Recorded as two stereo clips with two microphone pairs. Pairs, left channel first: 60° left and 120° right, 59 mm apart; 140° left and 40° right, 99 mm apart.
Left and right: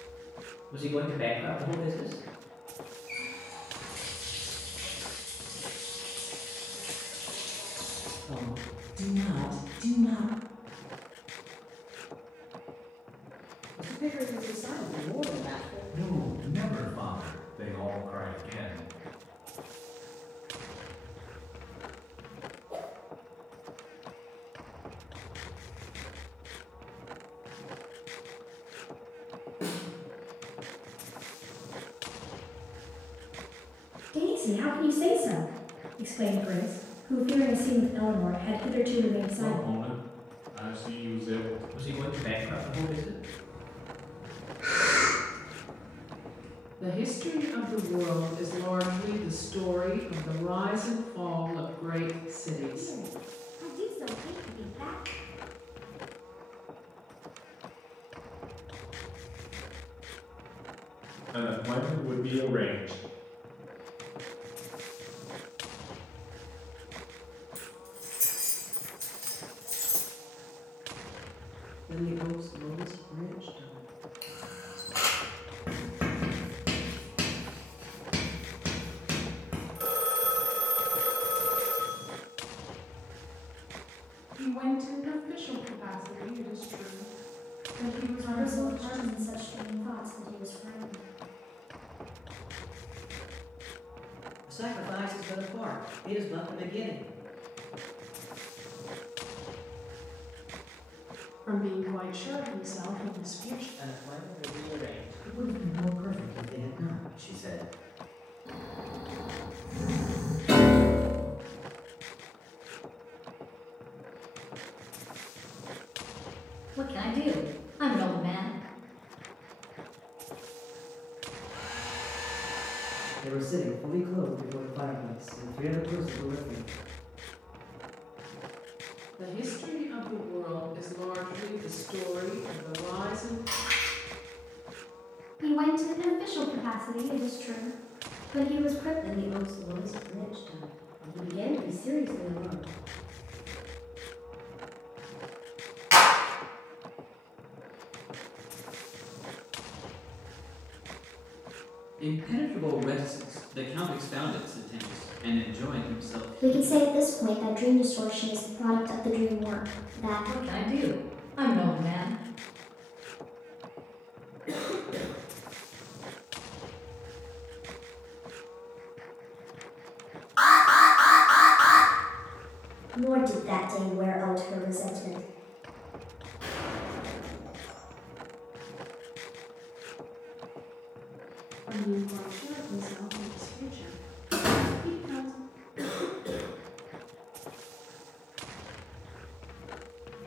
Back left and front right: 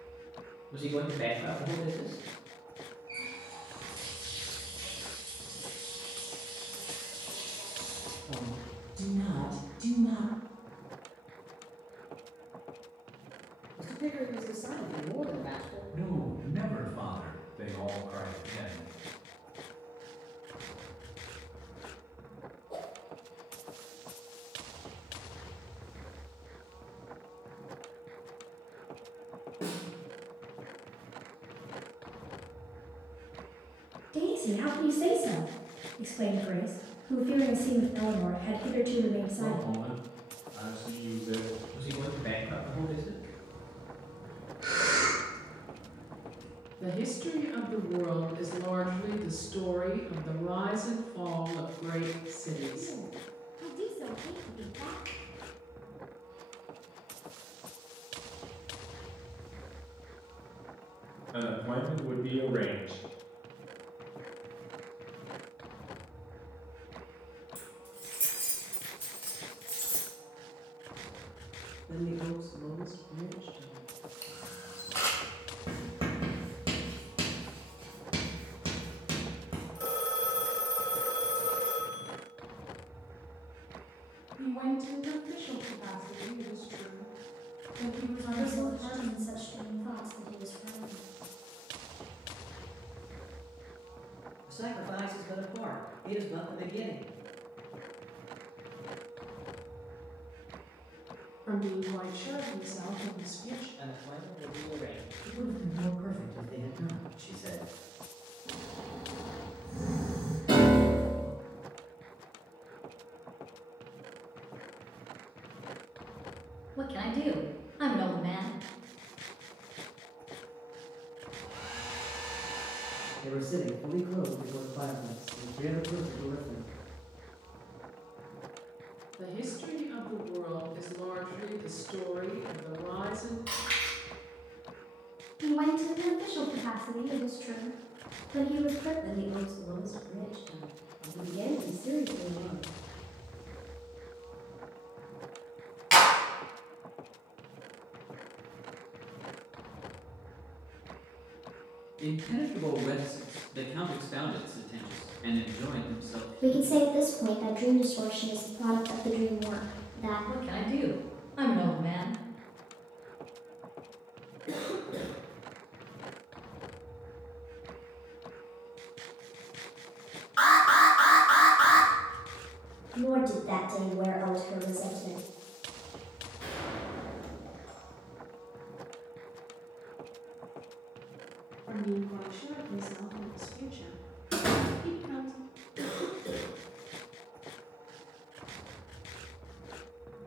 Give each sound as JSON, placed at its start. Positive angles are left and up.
{"t": 0.7, "sound": "a man speaking", "azimuth_deg": 70, "distance_m": 1.1}
{"t": 3.1, "sound": "a running tap", "azimuth_deg": -30, "distance_m": 1.3}
{"t": 8.3, "sound": "a woman speaking", "azimuth_deg": -50, "distance_m": 1.7}
{"t": 13.8, "sound": "a man speaking", "azimuth_deg": 25, "distance_m": 2.0}
{"t": 15.9, "sound": "a man speaking", "azimuth_deg": 40, "distance_m": 1.2}
{"t": 22.7, "sound": "a whoosh", "azimuth_deg": 170, "distance_m": 0.5}
{"t": 29.6, "sound": "a snare drum", "azimuth_deg": 85, "distance_m": 1.0}
{"t": 34.1, "sound": "a woman speaking", "azimuth_deg": -90, "distance_m": 1.4}
{"t": 39.4, "sound": "a man speaking", "azimuth_deg": -40, "distance_m": 1.6}
{"t": 41.7, "sound": "a man speaking", "azimuth_deg": 140, "distance_m": 1.2}
{"t": 43.2, "sound": "breathing", "azimuth_deg": -55, "distance_m": 1.0}
{"t": 46.8, "sound": "a woman speaking", "azimuth_deg": -115, "distance_m": 1.2}
{"t": 52.7, "sound": "a woman speaking", "azimuth_deg": -170, "distance_m": 1.4}
{"t": 55.0, "sound": "a finger snap", "azimuth_deg": -15, "distance_m": 1.0}
{"t": 61.3, "sound": "a man speaking", "azimuth_deg": 15, "distance_m": 1.2}
{"t": 67.5, "sound": "keys jangling", "azimuth_deg": 75, "distance_m": 1.7}
{"t": 71.9, "sound": "a woman speaking", "azimuth_deg": -75, "distance_m": 1.1}
{"t": 74.2, "sound": "a camera shutter", "azimuth_deg": 80, "distance_m": 0.5}
{"t": 75.7, "sound": "writing", "azimuth_deg": -65, "distance_m": 1.1}
{"t": 79.8, "sound": "a phone ringing", "azimuth_deg": 135, "distance_m": 1.2}
{"t": 84.4, "sound": "a woman speaking", "azimuth_deg": -65, "distance_m": 1.3}
{"t": 88.1, "sound": "a woman speaking", "azimuth_deg": -140, "distance_m": 1.5}
{"t": 94.5, "sound": "a man speaking", "azimuth_deg": -25, "distance_m": 1.2}
{"t": 101.5, "sound": "a woman speaking", "azimuth_deg": 120, "distance_m": 1.1}
{"t": 103.8, "sound": "a man speaking", "azimuth_deg": 25, "distance_m": 1.9}
{"t": 105.2, "sound": "a man speaking", "azimuth_deg": 75, "distance_m": 1.7}
{"t": 108.5, "sound": "snoring", "azimuth_deg": 25, "distance_m": 1.8}
{"t": 110.5, "sound": "a piano", "azimuth_deg": -30, "distance_m": 1.4}
{"t": 116.8, "sound": "a woman speaking", "azimuth_deg": 45, "distance_m": 1.2}
{"t": 121.4, "sound": "a hair dryer", "azimuth_deg": 40, "distance_m": 1.8}
{"t": 123.2, "sound": "a man speaking", "azimuth_deg": -65, "distance_m": 1.2}
{"t": 129.2, "sound": "a woman speaking", "azimuth_deg": 45, "distance_m": 1.3}
{"t": 133.5, "sound": "chewing", "azimuth_deg": 65, "distance_m": 1.9}
{"t": 135.4, "sound": "a woman speaking", "azimuth_deg": -5, "distance_m": 1.2}
{"t": 139.0, "sound": "a woman speaking", "azimuth_deg": -15, "distance_m": 1.6}
{"t": 145.9, "sound": "a clap", "azimuth_deg": -130, "distance_m": 1.4}
{"t": 152.0, "sound": "a man speaking", "azimuth_deg": -70, "distance_m": 1.1}
{"t": 156.4, "sound": "a woman speaking", "azimuth_deg": 30, "distance_m": 1.9}
{"t": 160.3, "sound": "a woman speaking", "azimuth_deg": -125, "distance_m": 1.5}
{"t": 164.5, "sound": "a cough", "azimuth_deg": 5, "distance_m": 1.8}
{"t": 170.4, "sound": "an alarm", "azimuth_deg": 95, "distance_m": 0.7}
{"t": 172.9, "sound": "a woman speaking", "azimuth_deg": -35, "distance_m": 1.9}
{"t": 176.4, "sound": "a gunshot", "azimuth_deg": 85, "distance_m": 0.9}
{"t": 181.7, "sound": "a woman speaking", "azimuth_deg": 65, "distance_m": 2.0}
{"t": 184.3, "sound": "a door slam", "azimuth_deg": -165, "distance_m": 0.8}
{"t": 185.8, "sound": "a cough", "azimuth_deg": -75, "distance_m": 1.8}